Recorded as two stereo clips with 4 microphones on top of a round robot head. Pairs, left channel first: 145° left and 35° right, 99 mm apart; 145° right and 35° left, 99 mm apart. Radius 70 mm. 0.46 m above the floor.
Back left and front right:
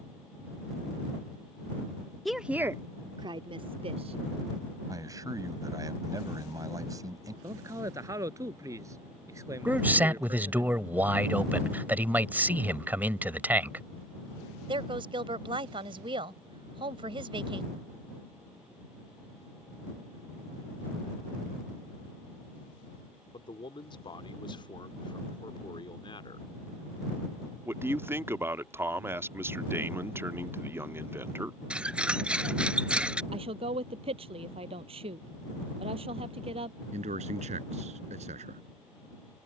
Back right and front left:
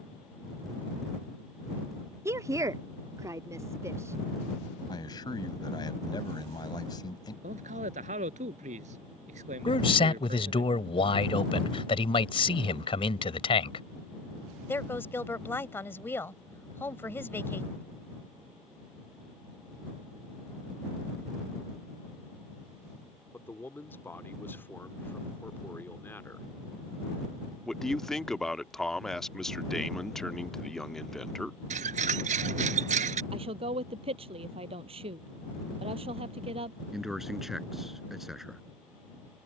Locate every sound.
2.2 s a woman speaking: 55° left; by 4.2 s 25° right
4.9 s a man speaking: 95° right
7.4 s a man speaking: 25° left
9.7 s a man speaking: 110° right
14.7 s a woman speaking: 75° right
23.3 s a man speaking: 150° left
27.6 s a man speaking: 65° right
31.7 s a squeak: 45° left
33.3 s a woman speaking: straight ahead
36.9 s a man speaking: 50° right